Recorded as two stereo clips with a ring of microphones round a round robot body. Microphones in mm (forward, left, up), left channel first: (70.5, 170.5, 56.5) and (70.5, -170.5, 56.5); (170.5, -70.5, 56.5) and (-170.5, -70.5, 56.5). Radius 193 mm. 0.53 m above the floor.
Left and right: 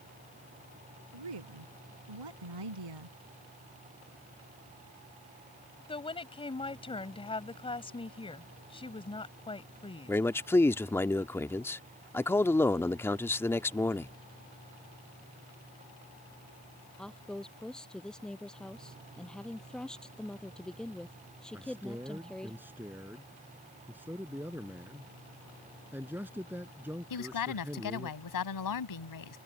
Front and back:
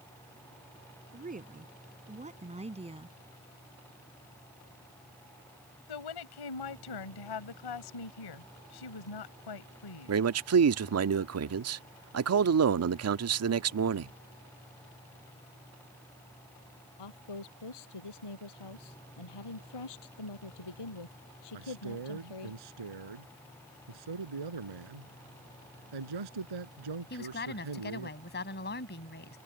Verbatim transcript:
Really? What an idea. So when it came my turn to have the class meet here, she was not quite pleased. Very much pleased with my new acquaintance, I called alone on the Countess the next morning. Off goes Puss to this neighbor's house, and having thrashed the mother to begin with, she I kidnapped and carried... and stared, and so did the other man. And just at that juncture... He was glad enough to get away without an alarm being raised.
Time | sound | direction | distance
1.1 | a woman speaking | 115° right | ?
5.9 | a woman speaking | 15° left | ?
10.1 | a man speaking | 170° left | ?
17.0 | a woman speaking | straight ahead | ?
21.5 | a man speaking | 175° right | ?
27.1 | a woman speaking | 65° left | ?